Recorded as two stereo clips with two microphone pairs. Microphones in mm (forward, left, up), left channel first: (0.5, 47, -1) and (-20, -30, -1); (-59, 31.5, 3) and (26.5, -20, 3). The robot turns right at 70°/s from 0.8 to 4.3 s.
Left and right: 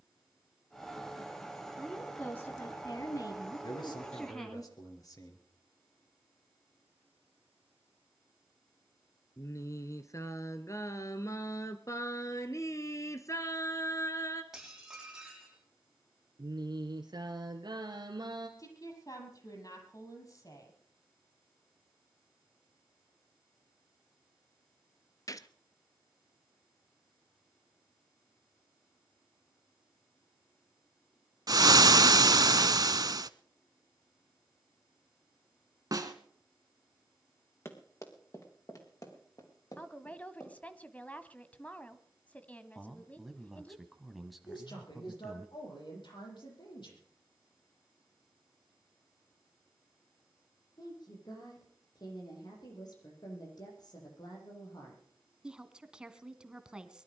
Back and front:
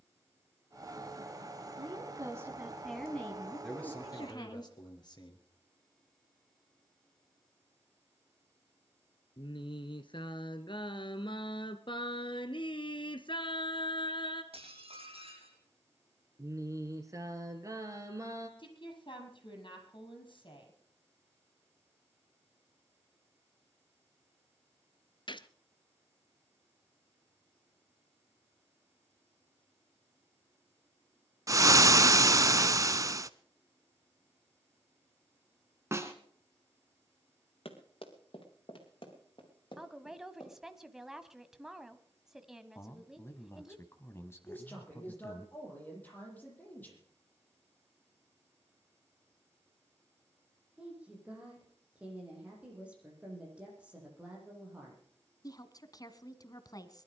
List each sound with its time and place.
1.8 s a woman speaking: 25° right, 1.6 m; by 4.6 s 155° left, 1.6 m
3.6 s a man speaking: 60° left, 3 m; by 5.4 s 110° left, 3 m
9.4 s singing: 120° left, 1.2 m
14.5 s dishes clattering: 25° right, 7 m
16.4 s singing: 85° right, 2.5 m
18.6 s a woman speaking: 115° left, 6 m
25.3 s a gunshot: 115° left, 0.7 m
31.5 s frying: 85° right, 0.5 m
35.9 s a snare drum: 90° right, 2 m
37.6 s running footsteps: 125° left, 3 m; by 40.8 s 105° left, 5.5 m
39.8 s a woman speaking: 50° left, 1.1 m
42.8 s a man speaking: 165° left, 1.1 m
44.5 s a man speaking: 75° left, 8.5 m
50.8 s a woman speaking: 45° left, 9 m
55.4 s a woman speaking: straight behind, 1.4 m